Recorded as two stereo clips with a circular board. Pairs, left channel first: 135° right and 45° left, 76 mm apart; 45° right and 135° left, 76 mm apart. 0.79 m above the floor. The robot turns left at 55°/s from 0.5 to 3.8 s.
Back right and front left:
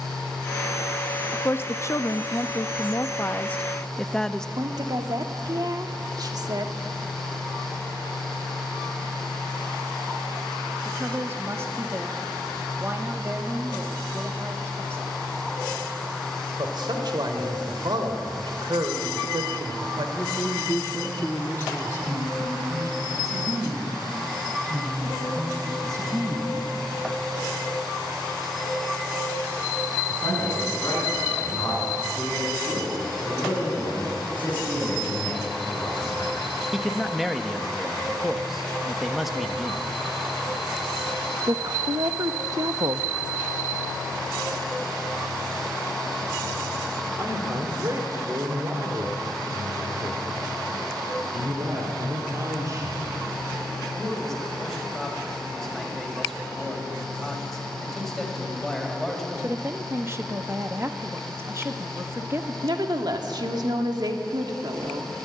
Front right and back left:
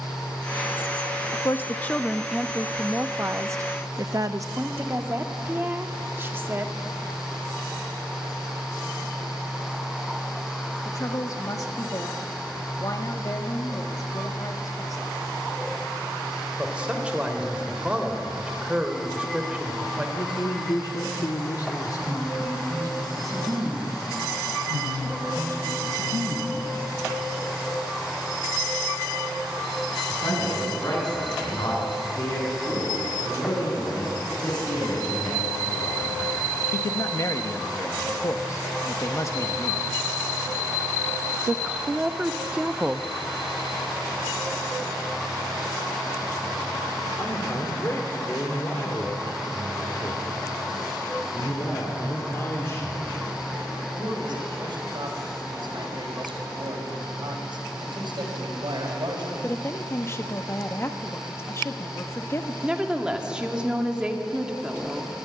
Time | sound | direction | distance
1.3 | a woman speaking | 75° right | 0.7 m
4.6 | a woman speaking | 75° left | 1.4 m
10.8 | a woman speaking | 10° right | 1.4 m
16.6 | a man speaking | 60° left | 2.5 m
20.2 | a man speaking | 80° right | 1.5 m
22.0 | a woman speaking | 85° left | 5.5 m
24.7 | a woman speaking | 95° left | 4 m
30.1 | a man speaking | 70° right | 8 m
36.7 | a man speaking | 40° right | 1.3 m
41.5 | a woman speaking | 65° left | 0.7 m
47.2 | a man speaking | 5° left | 2.5 m
53.9 | a man speaking | 135° left | 5 m
59.4 | a woman speaking | straight ahead | 1.0 m
62.6 | a woman speaking | 60° left | 2 m